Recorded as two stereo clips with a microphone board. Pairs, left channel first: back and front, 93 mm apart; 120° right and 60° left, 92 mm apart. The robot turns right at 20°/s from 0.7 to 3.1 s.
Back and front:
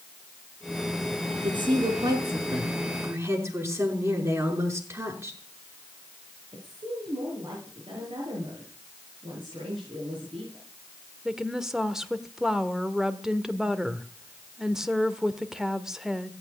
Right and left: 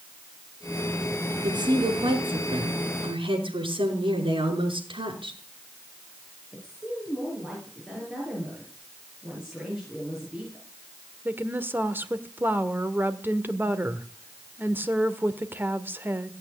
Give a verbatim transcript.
I could see the whites of them. Our heads were so near they almost touched. It seemed more likely than another motive, one strangely Elizabethan. Thicken the sauce with flour rubbed into butter and serve with the calf's head.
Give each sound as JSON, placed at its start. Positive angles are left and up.
{"t": 1.3, "sound": "a woman speaking", "azimuth_deg": 20, "distance_m": 5.5}
{"t": 6.5, "sound": "a woman speaking", "azimuth_deg": -25, "distance_m": 7.5}
{"t": 11.2, "sound": "a woman speaking", "azimuth_deg": 75, "distance_m": 1.3}